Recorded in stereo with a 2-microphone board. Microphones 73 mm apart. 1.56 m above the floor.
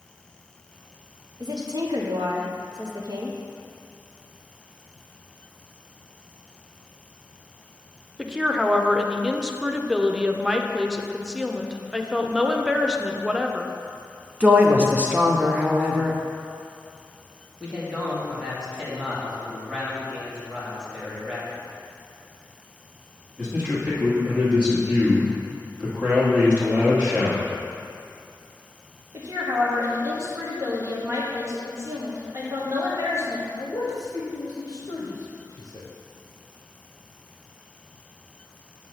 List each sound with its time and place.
1.4 s a woman speaking: 65° right (ahead or behind), 0.9 m
8.2 s a woman speaking: 10° right (ahead or behind), 0.5 m
14.4 s a woman speaking: 20° right (ahead or behind), 0.8 m
17.6 s a man speaking: 10° right (ahead or behind), 1.7 m
23.4 s a man speaking: 25° right (ahead or behind), 2 m
29.1 s a woman speaking: 45° right (ahead or behind), 1.2 m
33.6 s a man speaking: 55° left (ahead or behind), 0.8 m